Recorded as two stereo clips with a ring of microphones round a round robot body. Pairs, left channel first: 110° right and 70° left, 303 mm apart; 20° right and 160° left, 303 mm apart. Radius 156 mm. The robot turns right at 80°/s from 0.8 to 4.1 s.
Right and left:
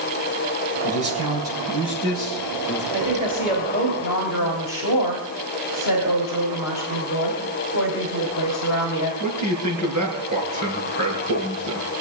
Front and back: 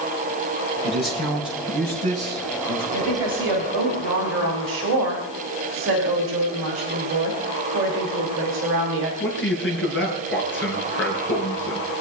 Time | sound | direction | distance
0.8 | a man speaking | 20° left | 6.5 m
2.9 | a woman speaking | 110° left | 2.5 m
9.2 | a man speaking | 75° right | 5 m